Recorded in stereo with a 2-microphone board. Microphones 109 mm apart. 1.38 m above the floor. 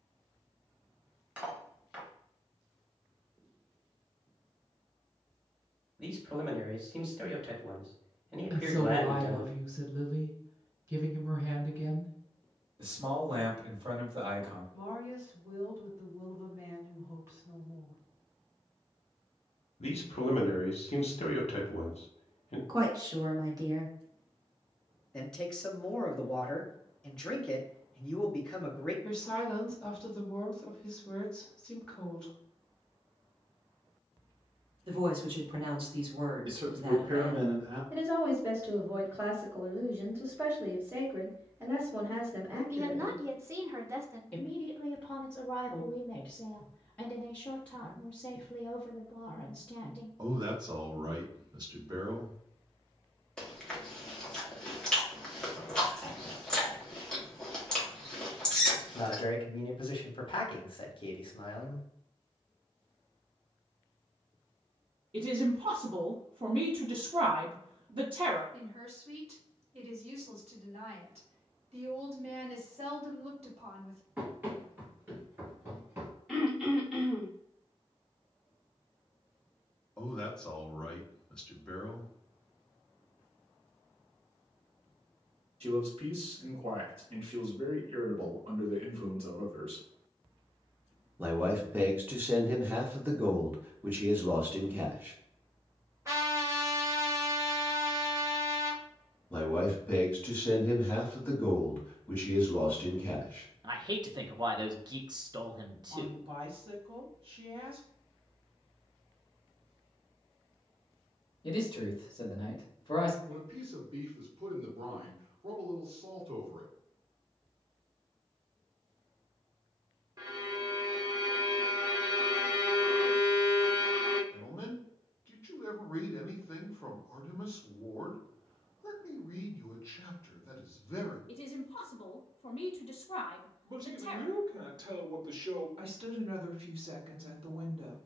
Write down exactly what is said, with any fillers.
These preliminaries seem stereotyped ones, and they "And appear so will I gladly love done. you," said Lily, giving him her hand again. The small lamp in front of the icon. Marius willed with the will of a man who hopes no more. These preliminaries seem stereotyped ones, and Quite sure, my dear. Then take some more of the water and drink it, and you will become a great. Her silence after the warmth of his words seemed cold. The voice which had pronounced these words He took was that of Anne. And a- It is always best to avoid classical allusions, especially if sacred, unless one has them accurately. We had not yet seen her destined. Immediately upon its arrival we made sail, and in a short time were safely over the bar and standing. Oh, that's all right, Mister Barrow. Not a very convenient position for packing, said Katy, smiling. It is impossible for me to describe the terror. In her suite, it is useless to deny it. The old man is seldom looked upon with... Oh, that's all right, Mister Barrow. She loves peace and quiet, and feels very irritable under the influence of others. My wife begs to send him half of the gold which he has lost in cash. My wife begs to send him half of the gold which he has lost in cash. I hate to think of why those geeks stole him too. On the bicycle? She asked. It is truth, said the knight, for I... When a piece of beef is put in the brine, rub a little salt over it. Gentlemen, did you ever read anything from Artemus Ward? Let me read you a chapter that is very... It is impossible for me to describe But the even terror. You can't tell what the show... I stood another few seconds at the window.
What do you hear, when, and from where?
1.4 s cutlery clinking: 10° right (ahead or behind), 0.7 m
6.0 s a man speaking: 5° right (ahead or behind), 1.5 m
8.5 s a woman speaking: 30° right (ahead or behind), 1.2 m
12.8 s a man speaking: 50° right (ahead or behind), 1.2 m
14.7 s a woman speaking: 20° right (ahead or behind), 1.3 m
19.8 s a man speaking: 80° left, 0.8 m
22.7 s a woman speaking: 35° right (ahead or behind), 0.8 m
25.1 s a man speaking: 10° left (ahead or behind), 0.7 m
29.0 s a woman speaking: 10° left (ahead or behind), 1.1 m
34.9 s a woman speaking: 55° right (ahead or behind), 1.1 m
36.5 s a man speaking: 50° right (ahead or behind), 0.6 m
37.9 s a woman speaking: 20° right (ahead or behind), 1.2 m
42.7 s a woman speaking: 25° right (ahead or behind), 0.5 m
44.3 s a woman speaking: 10° left (ahead or behind), 0.6 m
50.2 s a man speaking: 40° right (ahead or behind), 0.8 m
53.4 s chewing: 10° left (ahead or behind), 0.9 m
58.9 s a man speaking: 50° left (ahead or behind), 0.7 m
65.1 s a woman speaking: 50° right (ahead or behind), 0.6 m
68.5 s a woman speaking: 75° right (ahead or behind), 1.3 m
74.2 s running footsteps: 15° right (ahead or behind), 1.4 m; by 76.2 s 20° right (ahead or behind), 1.7 m
76.3 s throat clearing: centre (ahead or behind), 1.0 m
80.0 s a man speaking: 10° left (ahead or behind), 0.8 m
85.6 s a man speaking: 65° right (ahead or behind), 1.3 m
91.2 s a man speaking: 15° right (ahead or behind), 0.6 m
96.0 s a trumpet: 25° right (ahead or behind), 1.5 m
99.3 s a man speaking: 15° left (ahead or behind), 1.2 m
103.6 s a man speaking: 40° right (ahead or behind), 0.5 m
105.9 s a woman speaking: 55° right (ahead or behind), 1.0 m
111.4 s a man speaking: 40° left (ahead or behind), 0.8 m
113.2 s a man speaking: 60° right (ahead or behind), 1.3 m
120.2 s a violin: 35° right (ahead or behind), 0.5 m
124.3 s a man speaking: 25° left (ahead or behind), 0.9 m
131.3 s a woman speaking: 70° left (ahead or behind), 0.7 m
133.7 s a man speaking: 40° right (ahead or behind), 0.7 m
135.8 s a woman speaking: 60° right (ahead or behind), 0.9 m